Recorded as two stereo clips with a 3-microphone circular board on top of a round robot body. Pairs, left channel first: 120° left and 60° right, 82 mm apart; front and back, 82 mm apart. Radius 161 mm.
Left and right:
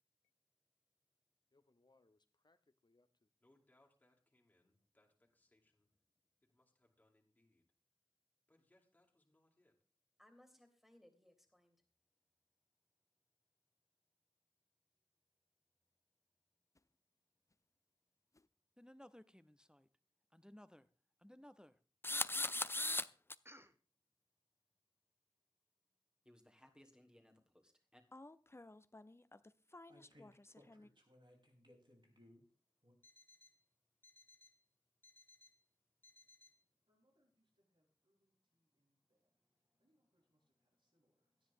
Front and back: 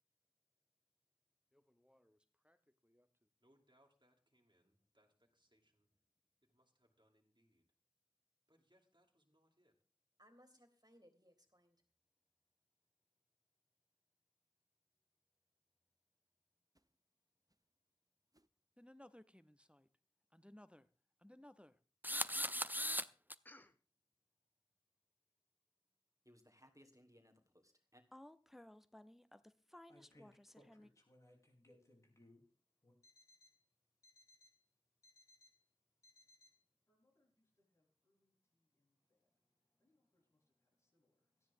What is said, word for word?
The open water was practically up to... No doubt that came in, that vexation. It must have done indeed. But yet that was not it. I must have fainted, he exclaimed. Then another came in sight, and another, and another. He was the happiest Indian at the post. And all pearls, Bunny, of the finest water, said Henry. When I can get them to do what? Her mother used to have early tea in bed. Many others must have had a similar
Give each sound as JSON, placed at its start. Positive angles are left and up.
{"t": 1.5, "sound": "a man speaking", "azimuth_deg": 95, "distance_m": 1.8}
{"t": 3.4, "sound": "a man speaking", "azimuth_deg": -170, "distance_m": 2.5}
{"t": 10.2, "sound": "a woman speaking", "azimuth_deg": -145, "distance_m": 3.5}
{"t": 16.8, "sound": "a whoosh", "azimuth_deg": 155, "distance_m": 0.8}
{"t": 18.8, "sound": "a woman speaking", "azimuth_deg": -125, "distance_m": 1.1}
{"t": 22.0, "sound": "a drill", "azimuth_deg": 140, "distance_m": 0.7}
{"t": 23.4, "sound": "a cough", "azimuth_deg": -45, "distance_m": 1.5}
{"t": 26.2, "sound": "a man speaking", "azimuth_deg": -140, "distance_m": 2.5}
{"t": 28.1, "sound": "a woman speaking", "azimuth_deg": 95, "distance_m": 1.0}
{"t": 29.9, "sound": "a man speaking", "azimuth_deg": -50, "distance_m": 5.5}
{"t": 33.0, "sound": "an alarm clock", "azimuth_deg": 55, "distance_m": 1.3}
{"t": 36.9, "sound": "a man speaking", "azimuth_deg": -55, "distance_m": 8.0}